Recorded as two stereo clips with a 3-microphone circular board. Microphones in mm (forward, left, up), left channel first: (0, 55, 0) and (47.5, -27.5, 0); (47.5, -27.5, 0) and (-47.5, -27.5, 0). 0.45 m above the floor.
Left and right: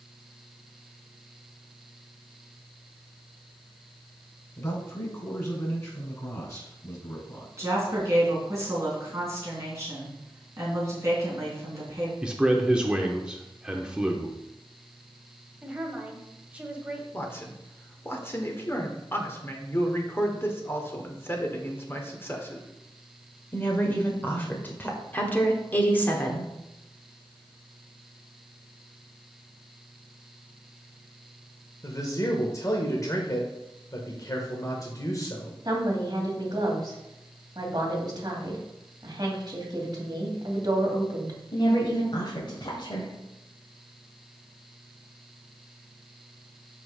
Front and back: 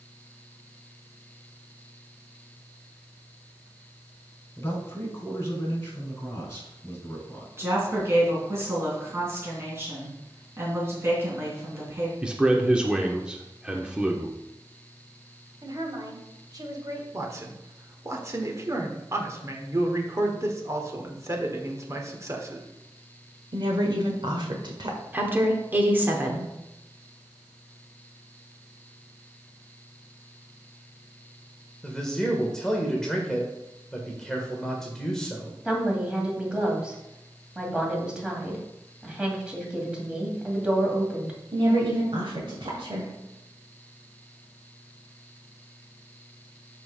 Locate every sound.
4.6 s a man speaking: 65° left, 4 m
7.6 s a woman speaking: 115° right, 3.5 m
12.2 s a man speaking: 120° right, 0.8 m
15.6 s a woman speaking: 135° right, 1.8 m
17.1 s a man speaking: 160° left, 1.4 m
23.5 s a woman speaking: 175° right, 1.6 m
25.1 s a woman speaking: 150° left, 1.3 m
31.8 s a man speaking: 80° left, 1.6 m
35.6 s a woman speaking: 100° right, 2.5 m
41.5 s a woman speaking: 150° left, 2.5 m